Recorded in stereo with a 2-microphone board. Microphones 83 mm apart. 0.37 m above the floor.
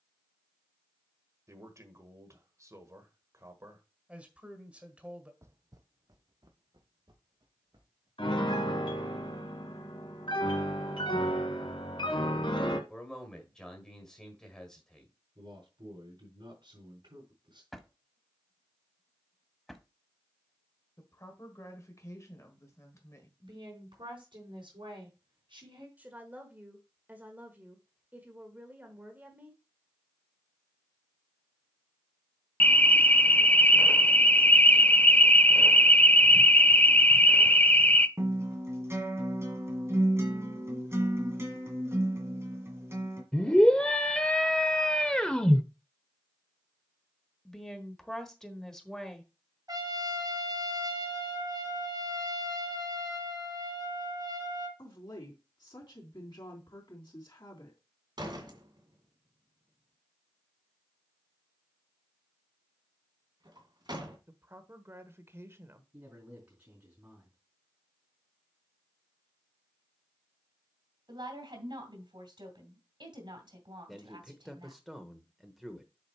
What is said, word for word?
They worked in gold, silver, copper, as Prudence had told them. For a moment, John Dean seemed to hesitate. The lost boy did not so interpret this. The proper gratification of the sentiment. Being pressed in this way, she hated. Should I love you as I love you, if you were really unworthy of me? Being pressed in this way. Of late, such had been John Perkins's habit. The proper gratification of. He never lived to change his mind. The ladder had not been forced open. It did not take long. Then to he picked up a stone and threw it.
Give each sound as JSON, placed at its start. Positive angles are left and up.
{"t": 1.5, "sound": "a man speaking", "side_deg": -40, "distance_m": 1.4}
{"t": 4.1, "sound": "a man speaking", "side_deg": -15, "distance_m": 1.6}
{"t": 5.4, "sound": "footsteps", "side_deg": -35, "distance_m": 0.7}
{"t": 8.2, "sound": "a piano", "side_deg": 80, "distance_m": 1.3}
{"t": 12.9, "sound": "a man speaking", "side_deg": 10, "distance_m": 1.7}
{"t": 15.3, "sound": "a man speaking", "side_deg": -65, "distance_m": 3.0}
{"t": 17.7, "sound": "a drawer", "side_deg": 5, "distance_m": 0.8}
{"t": 21.0, "sound": "a woman speaking", "side_deg": 35, "distance_m": 1.7}
{"t": 23.4, "sound": "a woman speaking", "side_deg": -70, "distance_m": 3.5}
{"t": 26.0, "sound": "a woman speaking", "side_deg": -20, "distance_m": 1.3}
{"t": 32.6, "sound": "an alarm", "side_deg": 20, "distance_m": 0.6}
{"t": 38.2, "sound": "a guitar", "side_deg": -30, "distance_m": 2.0}
{"t": 43.3, "sound": "a scream", "side_deg": 10, "distance_m": 0.9}
{"t": 47.5, "sound": "a woman speaking", "side_deg": 5, "distance_m": 1.2}
{"t": 49.7, "sound": "a trumpet", "side_deg": -50, "distance_m": 1.8}
{"t": 54.8, "sound": "a woman speaking", "side_deg": 60, "distance_m": 3.0}
{"t": 58.2, "sound": "a door slam", "side_deg": -60, "distance_m": 2.0}
{"t": 64.3, "sound": "a woman speaking", "side_deg": -30, "distance_m": 0.9}
{"t": 65.9, "sound": "a man speaking", "side_deg": -25, "distance_m": 3.5}
{"t": 71.1, "sound": "a woman speaking", "side_deg": -65, "distance_m": 2.5}
{"t": 73.9, "sound": "a man speaking", "side_deg": 0, "distance_m": 0.8}